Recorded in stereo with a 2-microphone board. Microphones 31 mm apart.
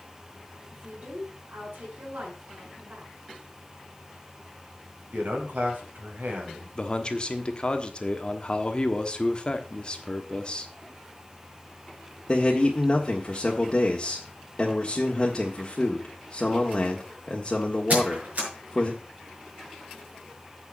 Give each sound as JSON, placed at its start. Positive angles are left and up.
{"t": 0.7, "sound": "a woman speaking", "side_deg": -70, "distance_m": 6.0}
{"t": 5.1, "sound": "a man speaking", "side_deg": -65, "distance_m": 4.0}
{"t": 6.8, "sound": "a man speaking", "side_deg": 35, "distance_m": 1.2}
{"t": 12.3, "sound": "a man speaking", "side_deg": 30, "distance_m": 1.5}
{"t": 17.9, "sound": "a squeak", "side_deg": -55, "distance_m": 5.5}